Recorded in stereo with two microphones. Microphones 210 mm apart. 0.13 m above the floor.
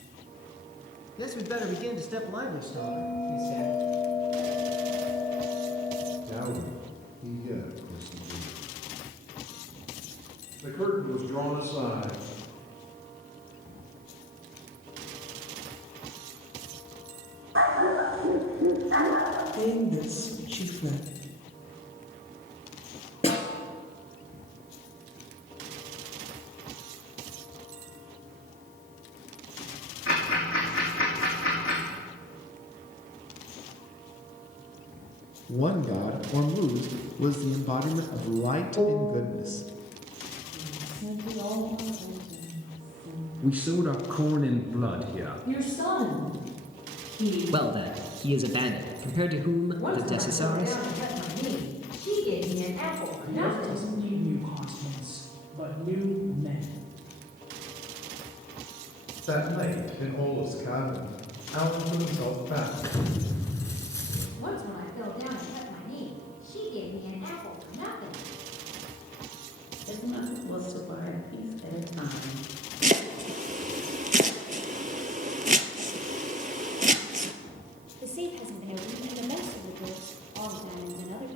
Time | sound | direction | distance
1.2 | a man speaking | 25° left (ahead or behind) | 1.4 m
2.8 | a bell | 75° left (ahead or behind) | 5.5 m
6.3 | a man speaking | 20° right (ahead or behind) | 4 m
10.6 | a man speaking | 10° left (ahead or behind) | 4.5 m
17.6 | a dog barking | 80° right | 2.5 m
19.6 | a woman speaking | 30° left (ahead or behind) | 2 m
23.2 | a snare drum | 30° left (ahead or behind) | 3 m
30.1 | ticking | 75° left (ahead or behind) | 6 m
35.5 | a man speaking | 35° left (ahead or behind) | 1.3 m
38.8 | a piano | 15° left (ahead or behind) | 5 m
40.5 | a woman speaking | 30° right (ahead or behind) | 4 m
43.4 | a man speaking | 5° right (ahead or behind) | 1.2 m
45.5 | a woman speaking | 40° left (ahead or behind) | 6 m
47.5 | a man speaking | 25° right (ahead or behind) | 1.1 m
49.8 | a woman speaking | 55° left (ahead or behind) | 7 m
53.2 | a woman speaking | 25° right (ahead or behind) | 4.5 m
59.3 | a woman speaking | 75° left (ahead or behind) | 6 m
62.8 | an explosion | 15° left (ahead or behind) | 1.5 m
64.4 | a woman speaking | 75° left (ahead or behind) | 5 m
69.9 | a woman speaking | 65° left (ahead or behind) | 4 m
72.8 | chopping | 40° right (ahead or behind) | 0.7 m
78.0 | a woman speaking | 30° right (ahead or behind) | 2.5 m